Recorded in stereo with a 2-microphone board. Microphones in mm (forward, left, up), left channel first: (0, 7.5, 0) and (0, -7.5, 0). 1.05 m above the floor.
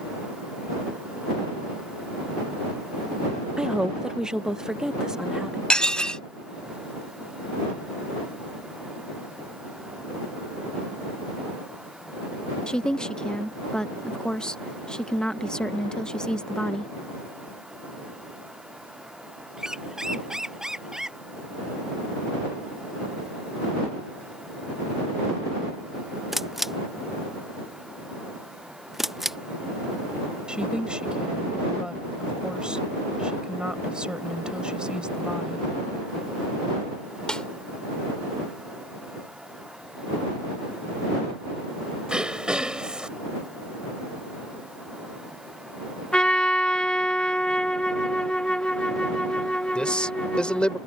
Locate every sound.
3.6 s a woman speaking: 50° right (ahead or behind); by 5.6 s 40° right (ahead or behind)
5.7 s dishes clattering: 55° left (ahead or behind)
12.7 s a woman speaking: 50° left (ahead or behind)
19.6 s a squeak: 35° right (ahead or behind)
26.3 s a camera shutter: 20° right (ahead or behind)
30.5 s a woman speaking: 70° right (ahead or behind)
37.3 s a snare drum: 65° left (ahead or behind)
42.1 s throat clearing: 55° right (ahead or behind)
46.1 s a trumpet: 70° left (ahead or behind)
49.8 s a man speaking: 80° left